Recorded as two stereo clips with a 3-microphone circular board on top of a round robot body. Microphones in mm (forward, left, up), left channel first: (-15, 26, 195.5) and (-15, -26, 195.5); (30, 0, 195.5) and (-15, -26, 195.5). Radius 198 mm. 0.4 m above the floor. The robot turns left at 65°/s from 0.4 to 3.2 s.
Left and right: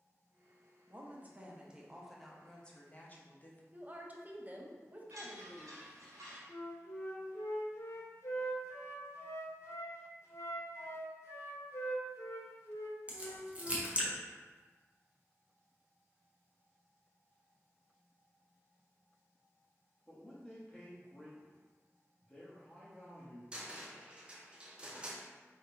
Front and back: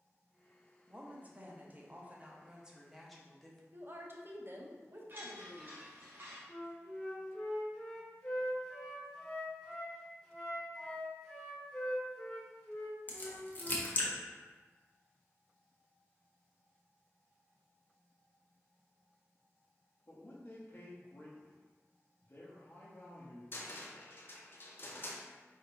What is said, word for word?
Woman's vanity often outruns her natural difficulty. You are to feed them with cabbage leaves. But when they paid greatly, their high value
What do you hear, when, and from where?
0.9 s a woman speaking: 95° right, 1.1 m; by 3.6 s 115° left, 1.1 m
3.7 s a woman speaking: 135° right, 1.0 m
5.1 s a chime: 95° right, 0.8 m
6.5 s a flute: 110° left, 1.6 m
13.1 s a crack: 25° right, 1.1 m
20.1 s a man speaking: 15° left, 1.1 m
23.5 s a cupboard door: 15° right, 0.5 m